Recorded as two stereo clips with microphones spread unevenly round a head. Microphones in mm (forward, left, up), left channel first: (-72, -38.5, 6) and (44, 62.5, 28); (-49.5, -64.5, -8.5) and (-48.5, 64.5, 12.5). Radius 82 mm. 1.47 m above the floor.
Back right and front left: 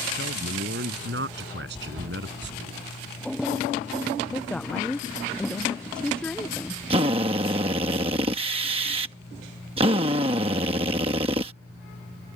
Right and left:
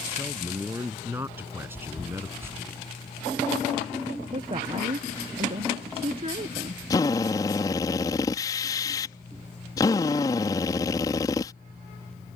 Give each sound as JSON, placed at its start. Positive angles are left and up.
{"t": 0.2, "sound": "a man speaking", "azimuth_deg": 10}
{"t": 4.3, "sound": "a woman speaking", "azimuth_deg": 135}
{"t": 6.9, "sound": "a drill", "azimuth_deg": -20}